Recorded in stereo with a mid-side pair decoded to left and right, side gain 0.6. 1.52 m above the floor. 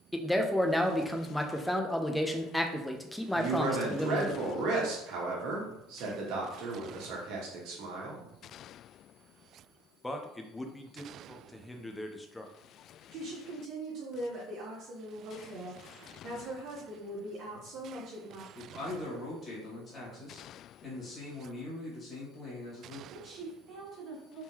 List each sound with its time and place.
0.1 s a man speaking: 5° left, 0.6 m
3.3 s a man speaking: 65° right, 1.4 m
10.0 s a man speaking: 15° left, 0.6 m
13.1 s a woman speaking: 60° right, 0.9 m
18.6 s a man speaking: 30° left, 1.8 m
23.1 s a woman speaking: 40° right, 1.8 m